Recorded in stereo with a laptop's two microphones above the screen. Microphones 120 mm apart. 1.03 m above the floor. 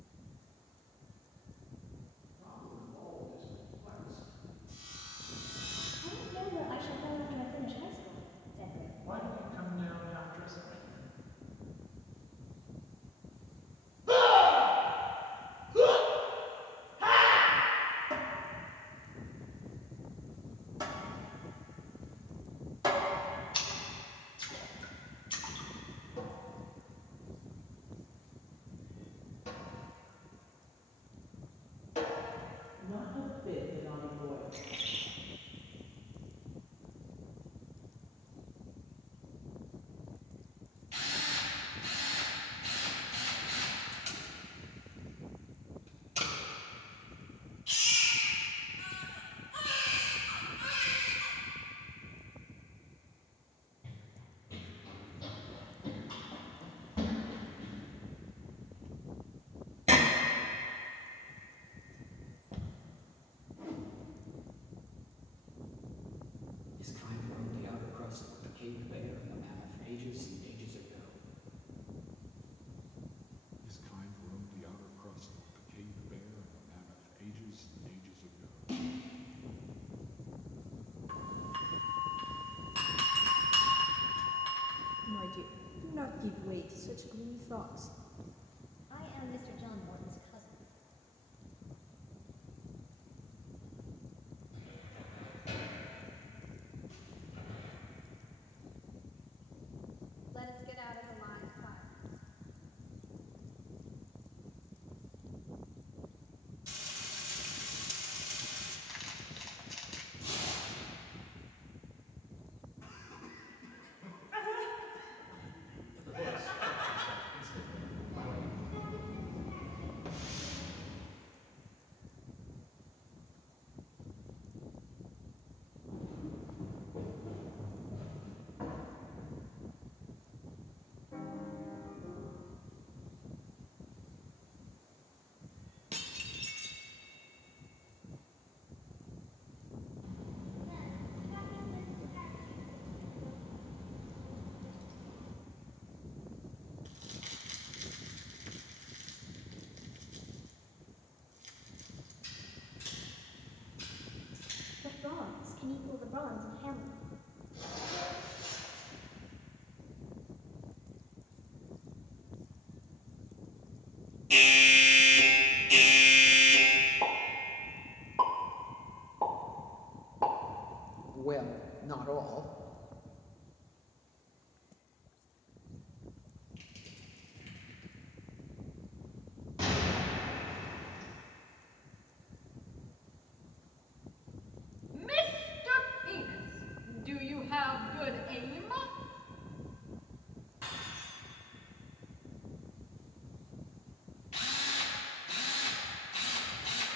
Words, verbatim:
problem involved is complex. I didn't know that I should go after I finish high school, said Rick. Why don't you come down after assignment? Not a bit the naughty boy. He's climbing over the outer crust of a cave bear and a mammoth ages and ages ago. He's climbed around the outer crust with the cave bear and the mammoth ages and ages ago. My dear, do not give way to such gloomy thoughts. I am Mister John Morton's cousin. Let us get out of the line of fire. The voice corrects himself instantly. What bronze can equal the bronze of Hamlet? Well, not all. Mister Penis, do you have good aim?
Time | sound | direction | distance
2.2 | a man speaking | 25° right (ahead or behind) | 3.5 m
4.7 | sawing | 20° right (ahead or behind) | 3 m
6.0 | a woman speaking | 55° left (ahead or behind) | 1.8 m
9.0 | a man speaking | 25° right (ahead or behind) | 3 m
14.1 | a scream | 35° right (ahead or behind) | 1.1 m
18.1 | a cupboard door | 35° right (ahead or behind) | 0.9 m
23.5 | a splash | 45° left (ahead or behind) | 0.9 m
26.2 | a cupboard door | 75° left (ahead or behind) | 1.4 m
32.8 | a woman speaking | 40° right (ahead or behind) | 2.5 m
34.5 | a bird | 60° right (ahead or behind) | 0.5 m
40.9 | a drill | 65° right (ahead or behind) | 2 m
43.9 | tape being pulled | 65° right (ahead or behind) | 1.4 m
47.7 | a baby crying | 65° left (ahead or behind) | 2.5 m
53.8 | running footsteps | 10° left (ahead or behind) | 1.1 m
57.0 | knocking | 70° right (ahead or behind) | 0.7 m
63.6 | a whoosh | 20° right (ahead or behind) | 0.8 m
66.8 | a man speaking | 55° right (ahead or behind) | 1.5 m
73.6 | a man speaking | centre (ahead or behind) | 0.7 m
78.7 | a snare drum | 65° right (ahead or behind) | 3 m
81.1 | a doorbell | 55° right (ahead or behind) | 1.0 m
85.1 | a woman speaking | 25° right (ahead or behind) | 0.6 m
88.9 | a woman speaking | 50° left (ahead or behind) | 0.8 m
94.5 | a cupboard door | 75° left (ahead or behind) | 3 m
96.9 | an explosion | 75° left (ahead or behind) | 1.3 m
100.3 | a woman speaking | 40° left (ahead or behind) | 0.7 m
106.7 | frying | 25° right (ahead or behind) | 1.6 m
108.9 | crumpling | centre (ahead or behind) | 1.2 m
110.2 | tearing paper | 50° left (ahead or behind) | 2 m
112.8 | laughter | 20° left (ahead or behind) | 1.1 m
116.0 | a man speaking | 30° right (ahead or behind) | 1.3 m
117.5 | a child speaking | 85° left | 2.5 m
120.0 | a hiss | 65° right (ahead or behind) | 1.4 m
125.9 | footsteps | 55° left (ahead or behind) | 2 m
131.1 | a piano | 30° left (ahead or behind) | 0.7 m
135.9 | dishes clattering | 65° right (ahead or behind) | 0.7 m
140.0 | a child speaking | 45° right (ahead or behind) | 0.8 m
146.8 | crumpling | 85° right | 0.6 m
152.2 | scissors | 20° left (ahead or behind) | 2.5 m
154.8 | a woman speaking | 50° right (ahead or behind) | 0.7 m
157.5 | a zipper | 40° left (ahead or behind) | 1.0 m
164.3 | an alarm | 65° right (ahead or behind) | 0.8 m
167.0 | a pop | 25° right (ahead or behind) | 0.8 m
171.1 | a woman speaking | 30° left (ahead or behind) | 0.7 m
176.6 | crushing | 65° left (ahead or behind) | 1.2 m
179.6 | an explosion | 45° right (ahead or behind) | 2 m
184.9 | a shout | 10° right (ahead or behind) | 0.5 m
190.6 | cutlery clinking | 20° right (ahead or behind) | 3 m
194.3 | a drill | 70° left (ahead or behind) | 1.8 m